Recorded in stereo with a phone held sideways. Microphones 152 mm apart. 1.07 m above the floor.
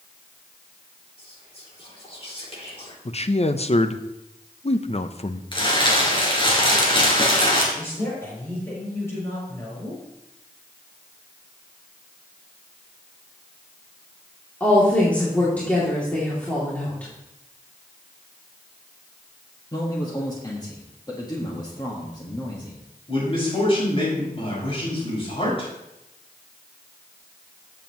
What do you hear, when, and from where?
1.2 s whispering: 40° left (ahead or behind), 3 m
3.0 s a man speaking: 40° left (ahead or behind), 0.7 m
5.5 s crumpling: 35° left (ahead or behind), 3 m
7.7 s a man speaking: 15° left (ahead or behind), 6.5 m
14.6 s a woman speaking: 10° left (ahead or behind), 2.5 m
19.7 s a man speaking: 25° left (ahead or behind), 1.6 m
23.1 s a man speaking: 40° left (ahead or behind), 6 m